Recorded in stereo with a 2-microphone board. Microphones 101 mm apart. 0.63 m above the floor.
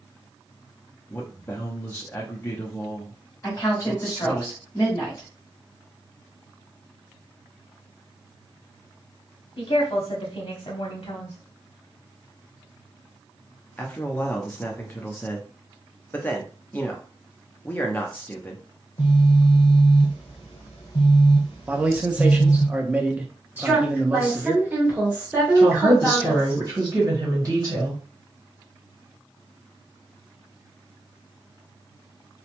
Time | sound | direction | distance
1.1 | a man speaking | 20° left (ahead or behind) | 0.6 m
3.4 | a woman speaking | 35° left (ahead or behind) | 1.7 m
9.6 | a woman speaking | 60° left (ahead or behind) | 1.0 m
13.8 | a man speaking | 20° left (ahead or behind) | 0.6 m
19.0 | a phone buzzing | 85° left | 0.8 m
21.7 | a man speaking | 15° right (ahead or behind) | 0.5 m
23.6 | a woman speaking | 20° right (ahead or behind) | 1.4 m
25.6 | a woman speaking | 30° right (ahead or behind) | 1.3 m